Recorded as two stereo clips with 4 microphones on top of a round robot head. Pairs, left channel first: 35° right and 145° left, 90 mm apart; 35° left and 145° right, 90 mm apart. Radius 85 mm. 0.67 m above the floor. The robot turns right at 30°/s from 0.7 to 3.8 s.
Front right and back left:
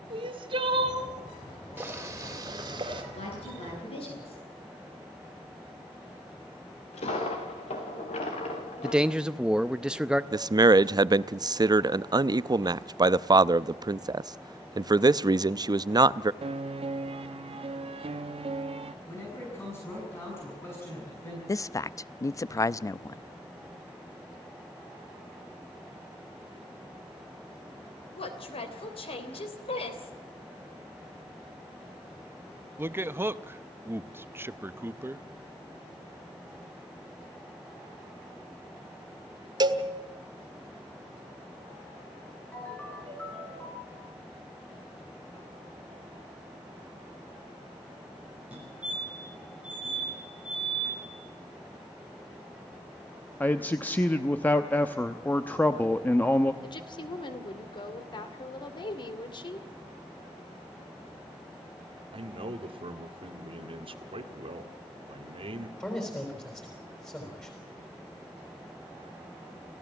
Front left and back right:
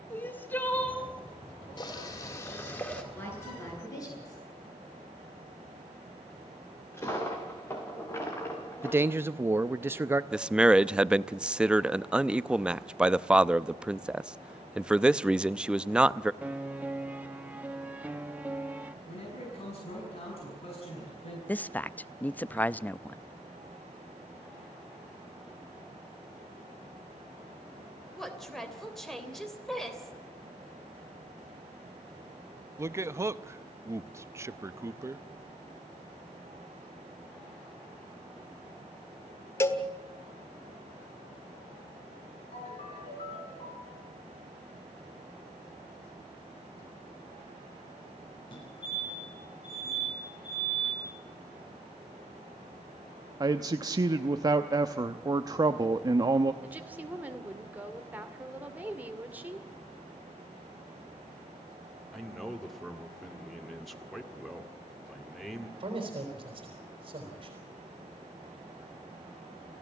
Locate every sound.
0.1 s crying: 110° left, 2 m; by 1.0 s 120° left, 2 m
1.8 s boiling: 70° left, 3.5 m; by 3.0 s 110° left, 3.5 m
3.1 s a woman speaking: 35° right, 10 m; by 4.4 s 15° right, 10 m
6.9 s a dropped coin: 25° right, 4 m
8.8 s a man speaking: 145° right, 0.7 m
10.3 s a man speaking: 140° left, 0.6 m
16.4 s a piano: 145° left, 0.7 m
19.1 s a man speaking: 30° left, 6.5 m
21.5 s a man speaking: 20° right, 0.5 m
28.1 s a woman speaking: 50° right, 3 m
32.8 s a man speaking: 170° right, 0.8 m
39.6 s a cowbell: 100° left, 1.5 m
42.5 s a ringtone: 40° left, 5.5 m
48.5 s a fire alarm: 70° left, 10 m
53.4 s a man speaking: 105° right, 0.9 m
56.6 s a woman speaking: 70° right, 2.5 m
62.1 s a man speaking: 125° left, 1.9 m
65.8 s a man speaking: 110° right, 4 m